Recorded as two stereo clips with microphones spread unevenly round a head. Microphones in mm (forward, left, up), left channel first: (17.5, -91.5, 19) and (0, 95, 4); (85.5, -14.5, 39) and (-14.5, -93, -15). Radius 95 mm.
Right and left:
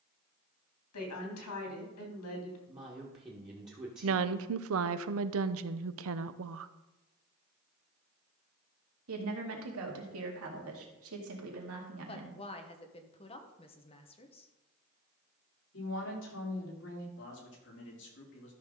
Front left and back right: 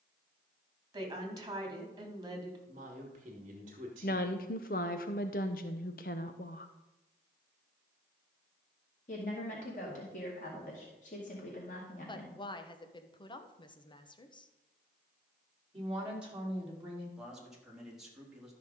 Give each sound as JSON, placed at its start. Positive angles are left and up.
{"t": 0.9, "sound": "a woman speaking", "azimuth_deg": -80, "distance_m": 3.0}
{"t": 2.7, "sound": "a woman speaking", "azimuth_deg": 165, "distance_m": 1.3}
{"t": 4.0, "sound": "a woman speaking", "azimuth_deg": 85, "distance_m": 0.6}
{"t": 9.1, "sound": "a woman speaking", "azimuth_deg": 85, "distance_m": 2.0}
{"t": 12.1, "sound": "a woman speaking", "azimuth_deg": -25, "distance_m": 1.1}
{"t": 15.7, "sound": "a woman speaking", "azimuth_deg": -60, "distance_m": 4.0}
{"t": 17.2, "sound": "a man speaking", "azimuth_deg": -60, "distance_m": 3.0}